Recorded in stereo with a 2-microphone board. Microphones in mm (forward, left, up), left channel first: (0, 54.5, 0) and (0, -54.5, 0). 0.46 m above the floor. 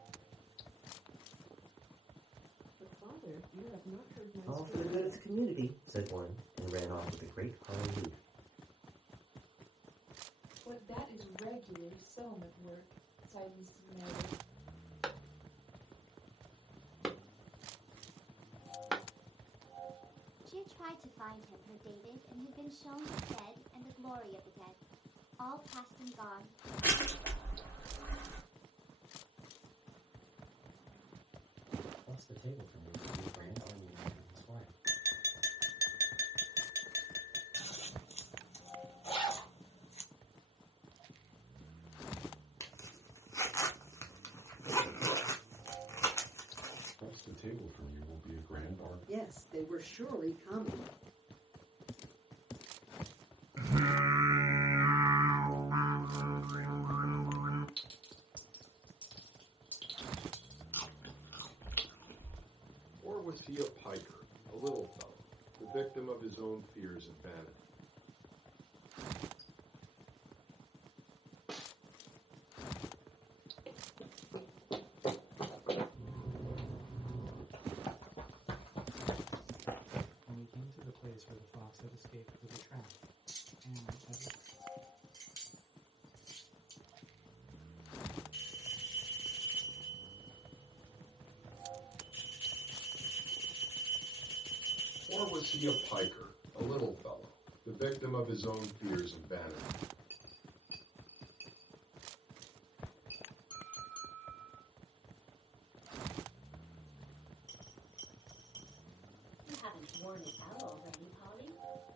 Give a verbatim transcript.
All for the good of the community, said one, and ran off with a great pine leaf. But that is regular settlement work, sighed Missus Meredith. She had tried to find him, her David, and had been shown the dead and the glory of the dead, all past and gone. What's the table for me? Your friend, or me and his wife? What's the table for me will be a grand bargain. Yes, they were surely coming. Or was he a piker, a little fellow, the victim of his own fears and vanity? When he came to the place where the fox had escaped through the trap, and as Or was he a piker, a little fellow, the victim of his own fears and vanity? You haven't worn it out already, Polly?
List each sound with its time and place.
2.8 s a woman speaking: 25° right (ahead or behind), 0.8 m; by 5.4 s 20° left (ahead or behind), 1.6 m
4.5 s a man speaking: 25° right (ahead or behind), 1.3 m
10.7 s a woman speaking: 55° left (ahead or behind), 2 m
15.0 s a clap: 5° right (ahead or behind), 0.7 m
20.5 s a woman speaking: centre (ahead or behind), 0.8 m
26.8 s crushing: 15° left (ahead or behind), 1.4 m
32.1 s a man speaking: 40° left (ahead or behind), 2 m
34.8 s tapping: 30° right (ahead or behind), 0.6 m
37.5 s scissors: 70° left (ahead or behind), 0.5 m
39.0 s a zipper: 60° left (ahead or behind), 1.5 m
42.6 s a zipper: 30° left (ahead or behind), 0.7 m
47.0 s a man speaking: 20° left (ahead or behind), 1.5 m
49.1 s a woman speaking: 5° right (ahead or behind), 1.1 m
53.6 s singing: 30° right (ahead or behind), 0.7 m
57.8 s a clink: 50° left (ahead or behind), 1.6 m
60.7 s chewing: 20° left (ahead or behind), 0.6 m
63.0 s a man speaking: 10° left (ahead or behind), 1.0 m
69.4 s a squeak: 25° left (ahead or behind), 0.5 m
71.5 s a snare drum: 5° left (ahead or behind), 0.5 m
73.7 s running footsteps: 10° right (ahead or behind), 0.6 m; by 75.8 s 65° left (ahead or behind), 1.5 m
75.9 s snoring: 45° left (ahead or behind), 2 m
77.5 s running footsteps: 65° left (ahead or behind), 1.2 m; by 80.1 s centre (ahead or behind), 0.5 m
80.3 s a man speaking: 5° left (ahead or behind), 1.4 m
83.3 s keys jangling: 35° left (ahead or behind), 1.1 m
88.3 s a bell: 55° left (ahead or behind), 2.5 m
95.1 s a man speaking: 45° left (ahead or behind), 1.5 m
100.1 s a dropped coin: 15° right (ahead or behind), 0.8 m
103.5 s a clink: 45° left (ahead or behind), 0.7 m
107.5 s a dropped coin: 35° left (ahead or behind), 1.5 m
109.5 s a woman speaking: 50° left (ahead or behind), 2 m